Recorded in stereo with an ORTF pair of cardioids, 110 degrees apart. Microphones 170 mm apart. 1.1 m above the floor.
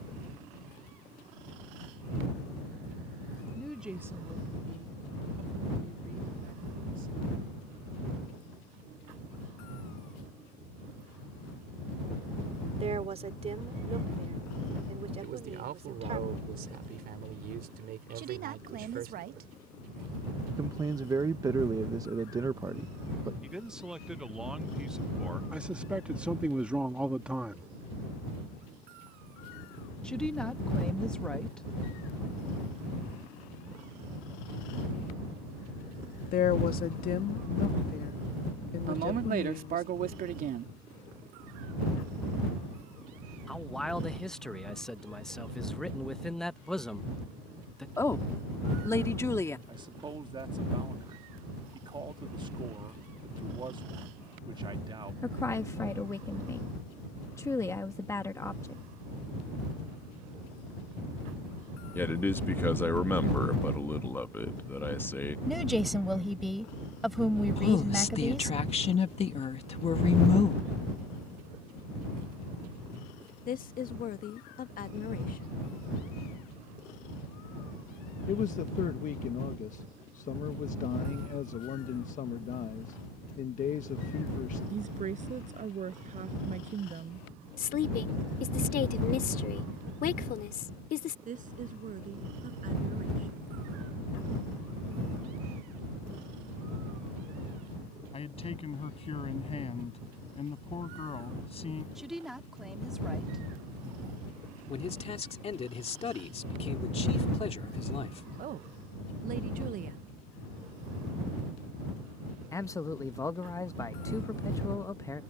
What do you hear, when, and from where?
3.5 s a woman speaking: 10° left; by 7.1 s 55° right
12.8 s a woman speaking: 40° right
15.2 s a man speaking: 65° right
18.1 s a woman speaking: 60° right
20.5 s a man speaking: 20° right
23.4 s a man speaking: 5° right
25.5 s a man speaking: 5° right
30.0 s a woman speaking: 5° left
36.3 s a woman speaking: 65° left
38.9 s a man speaking: 60° right
43.5 s a man speaking: 5° left
48.0 s a woman speaking: 15° left
49.7 s a man speaking: 25° right
55.2 s a woman speaking: 20° left
62.0 s a man speaking: 15° left
65.5 s a woman speaking: straight ahead
67.6 s a woman speaking: 40° left
73.5 s a woman speaking: 60° left
78.3 s a man speaking: 50° left
84.7 s a woman speaking: 45° right
87.6 s a woman speaking: 60° left
91.2 s a woman speaking: 50° right
98.1 s a man speaking: 35° left
102.0 s a woman speaking: straight ahead
104.7 s a man speaking: 35° left
108.4 s a woman speaking: 55° right
112.5 s a man speaking: 20° left